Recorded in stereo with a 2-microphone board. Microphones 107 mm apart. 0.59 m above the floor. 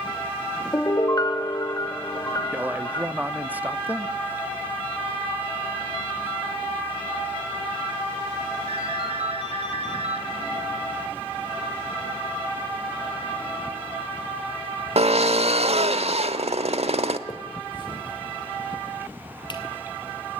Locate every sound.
0.7 s a piano: 35° left (ahead or behind), 1.7 m
2.5 s a man speaking: 15° right (ahead or behind), 0.6 m
8.7 s a ringtone: 65° right (ahead or behind), 1.3 m
15.0 s a drill: 75° right (ahead or behind), 0.9 m
17.3 s a finger snap: 45° left (ahead or behind), 2.5 m